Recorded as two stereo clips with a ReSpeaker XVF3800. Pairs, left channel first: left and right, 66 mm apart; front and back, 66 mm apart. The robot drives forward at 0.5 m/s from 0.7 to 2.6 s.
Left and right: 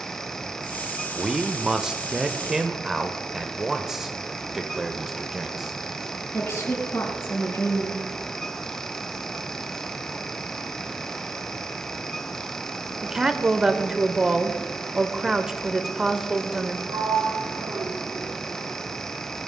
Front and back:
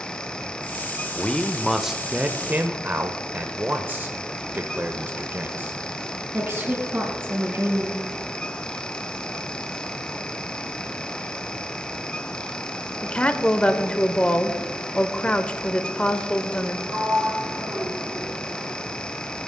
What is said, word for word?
"We must get him out at once," declared Mister Jenks. Like sweet thoughts in a dream. The cat rolled up into a ball, or crouched with its paws folded under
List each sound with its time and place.
1.2 s a man speaking: 25° right, 0.8 m; by 5.8 s 165° right, 0.9 m
6.3 s a woman speaking: 125° left, 5 m
13.0 s a woman speaking: 30° right, 0.9 m
16.9 s a sliding door: 115° right, 3.5 m